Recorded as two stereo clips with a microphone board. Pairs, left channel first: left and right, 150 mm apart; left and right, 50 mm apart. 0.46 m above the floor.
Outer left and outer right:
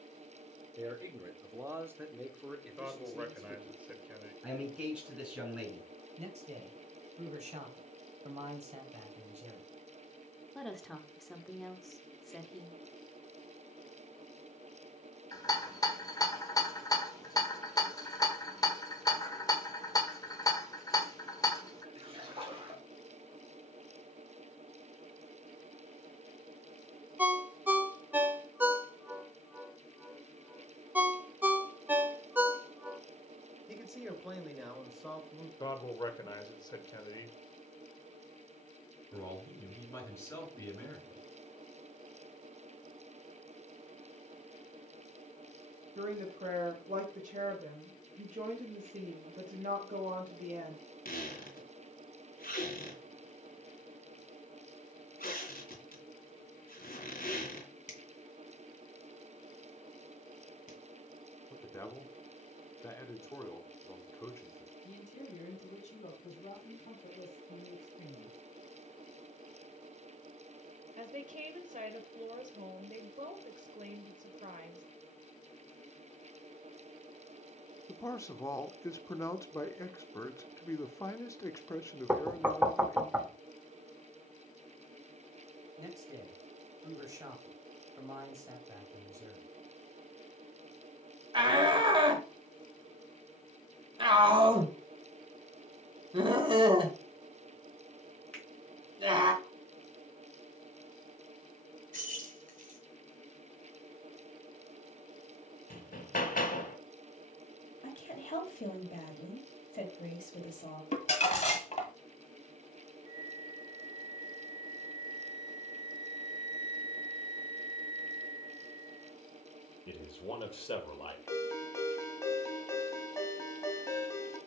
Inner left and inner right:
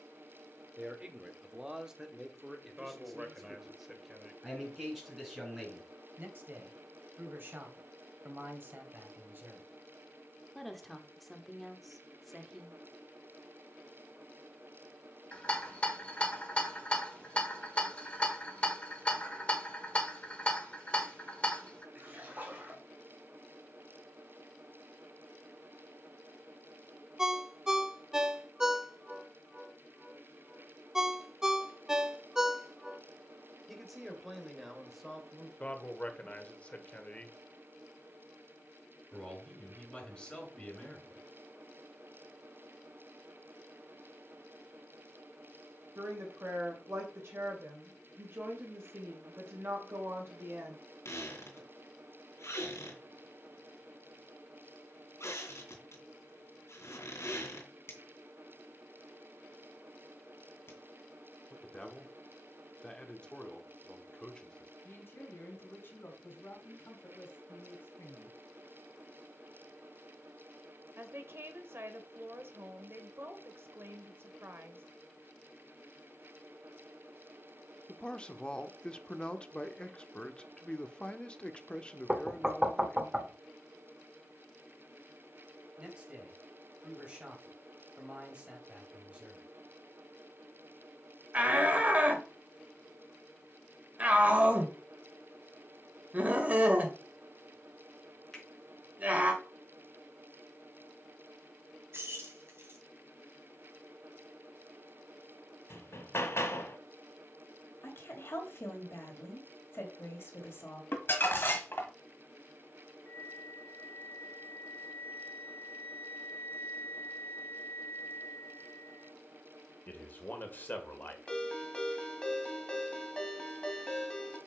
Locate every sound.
0.8 s a man speaking: 25° right (ahead or behind), 1.4 m; by 3.8 s 5° left (ahead or behind), 1.4 m
2.8 s a man speaking: 10° right (ahead or behind), 1.9 m
4.4 s a man speaking: 5° right (ahead or behind), 4.5 m
6.2 s a man speaking: 50° right (ahead or behind), 1.9 m
10.6 s a woman speaking: centre (ahead or behind), 1.2 m
15.3 s a rattle: 25° left (ahead or behind), 1.6 m
21.9 s a splash: 40° right (ahead or behind), 2.5 m
27.2 s a ringtone: 10° right (ahead or behind), 0.6 m
33.7 s a man speaking: centre (ahead or behind), 2 m
35.6 s a man speaking: 25° left (ahead or behind), 1.2 m
39.1 s a man speaking: 15° left (ahead or behind), 5 m
46.0 s a woman speaking: 60° right (ahead or behind), 2.5 m
51.0 s a squeak: 75° left (ahead or behind), 2.5 m
57.9 s a finger snap: 55° left (ahead or behind), 2.5 m
61.5 s a man speaking: 20° left (ahead or behind), 1.2 m
64.8 s a man speaking: 50° left (ahead or behind), 3 m
71.0 s a woman speaking: 55° right (ahead or behind), 1.4 m
77.9 s a man speaking: 20° left (ahead or behind), 0.7 m
82.1 s knocking: 10° right (ahead or behind), 1.0 m
85.8 s a man speaking: 25° right (ahead or behind), 3 m
91.3 s a shout: 35° right (ahead or behind), 2 m
98.3 s a finger snap: 5° left (ahead or behind), 4.5 m
101.9 s keys jangling: 60° right (ahead or behind), 1.9 m
105.7 s hammering: 70° left (ahead or behind), 1.2 m
107.8 s a woman speaking: 60° left (ahead or behind), 2.5 m
110.9 s crumpling: 50° left (ahead or behind), 1.4 m
113.1 s a flute: 45° left (ahead or behind), 0.8 m
119.9 s a man speaking: 40° left (ahead or behind), 1.9 m
121.3 s a ringtone: 20° left (ahead or behind), 1.7 m